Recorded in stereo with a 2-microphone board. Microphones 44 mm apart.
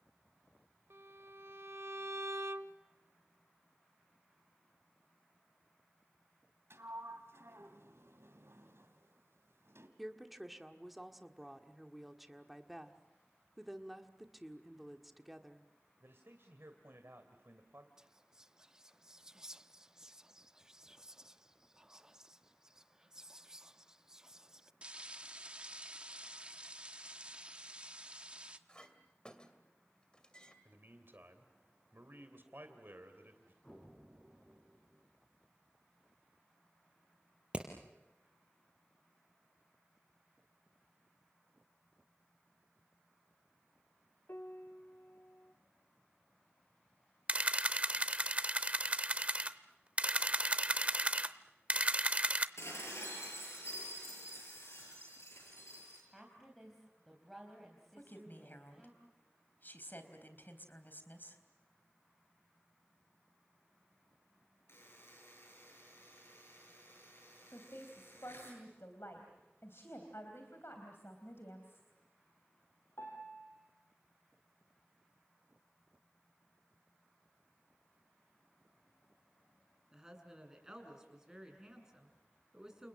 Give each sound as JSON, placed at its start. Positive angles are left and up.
{"t": 0.9, "sound": "a violin", "side_deg": -75, "distance_m": 1.0}
{"t": 6.7, "sound": "a sliding door", "side_deg": -80, "distance_m": 2.0}
{"t": 10.0, "sound": "a woman speaking", "side_deg": -5, "distance_m": 1.5}
{"t": 16.0, "sound": "a man speaking", "side_deg": -65, "distance_m": 2.0}
{"t": 18.0, "sound": "whispering", "side_deg": -15, "distance_m": 0.6}
{"t": 24.8, "sound": "frying", "side_deg": -25, "distance_m": 1.1}
{"t": 28.7, "sound": "a clink", "side_deg": 20, "distance_m": 2.5}
{"t": 30.6, "sound": "a man speaking", "side_deg": -55, "distance_m": 3.0}
{"t": 33.6, "sound": "an explosion", "side_deg": 25, "distance_m": 6.5}
{"t": 37.5, "sound": "hammering", "side_deg": -25, "distance_m": 4.0}
{"t": 44.3, "sound": "a piano", "side_deg": 65, "distance_m": 1.1}
{"t": 47.3, "sound": "a camera shutter", "side_deg": -30, "distance_m": 0.7}
{"t": 52.6, "sound": "dishes clattering", "side_deg": 85, "distance_m": 8.0}
{"t": 56.1, "sound": "a woman speaking", "side_deg": 0, "distance_m": 3.5}
{"t": 58.0, "sound": "a woman speaking", "side_deg": 50, "distance_m": 3.5}
{"t": 64.7, "sound": "a buzzer", "side_deg": 70, "distance_m": 10.0}
{"t": 67.5, "sound": "a woman speaking", "side_deg": 65, "distance_m": 3.0}
{"t": 73.0, "sound": "a piano", "side_deg": 70, "distance_m": 6.5}
{"t": 79.9, "sound": "a woman speaking", "side_deg": -15, "distance_m": 6.0}